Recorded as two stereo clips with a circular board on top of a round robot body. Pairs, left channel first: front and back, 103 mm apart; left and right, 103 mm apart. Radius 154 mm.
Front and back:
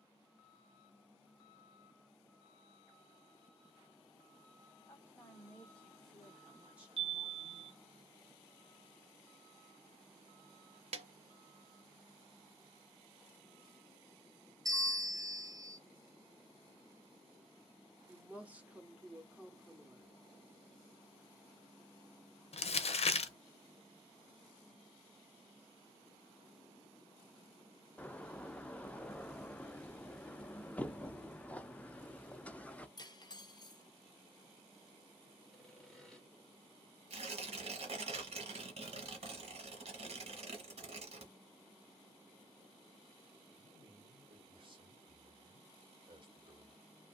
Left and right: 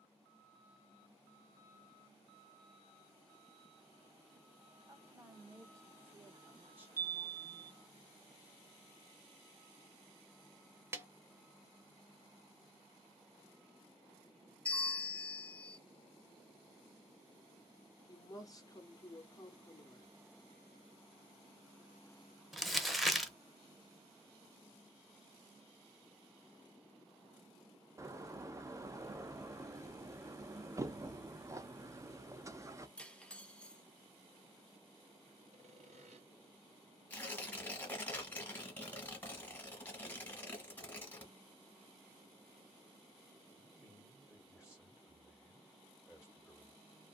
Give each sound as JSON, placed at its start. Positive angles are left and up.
{"t": 4.9, "sound": "a woman speaking", "azimuth_deg": -45, "distance_m": 1.8}
{"t": 7.0, "sound": "a chime", "azimuth_deg": -160, "distance_m": 0.7}
{"t": 10.9, "sound": "a snare drum", "azimuth_deg": -160, "distance_m": 0.7}
{"t": 14.7, "sound": "a bell", "azimuth_deg": 160, "distance_m": 0.8}
{"t": 18.1, "sound": "a woman speaking", "azimuth_deg": 115, "distance_m": 1.1}
{"t": 22.5, "sound": "crumpling", "azimuth_deg": 0, "distance_m": 0.7}
{"t": 28.0, "sound": "a door slam", "azimuth_deg": -65, "distance_m": 0.6}
{"t": 33.0, "sound": "cutlery clinking", "azimuth_deg": 15, "distance_m": 0.6}
{"t": 35.5, "sound": "sawing", "azimuth_deg": -85, "distance_m": 0.7}
{"t": 37.1, "sound": "tearing paper", "azimuth_deg": 165, "distance_m": 1.1}
{"t": 43.5, "sound": "a man speaking", "azimuth_deg": -165, "distance_m": 1.8}